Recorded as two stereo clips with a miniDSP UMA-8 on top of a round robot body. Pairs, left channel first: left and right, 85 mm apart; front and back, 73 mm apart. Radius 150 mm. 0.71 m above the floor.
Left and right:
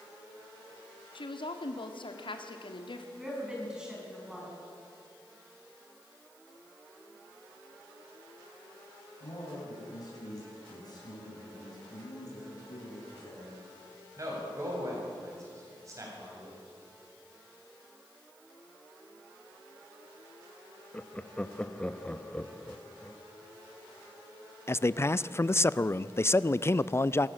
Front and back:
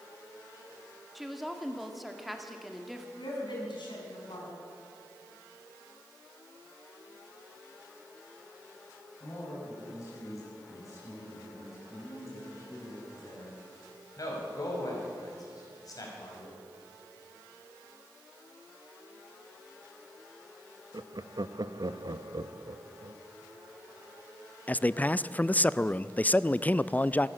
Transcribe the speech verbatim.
She was often both sarcastic and indifferent. Have you ever been to Sheffield Marble? No, go away, snack As they passed from the supper room, they suddenly came upon John.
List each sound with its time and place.
1.1 s a woman speaking: 90° left, 2 m
3.2 s a woman speaking: 10° right, 6.5 m
9.2 s a man speaking: 50° left, 8 m
14.2 s a man speaking: 35° right, 6.5 m
20.9 s laughter: 170° left, 1.0 m
24.7 s a man speaking: 55° left, 0.6 m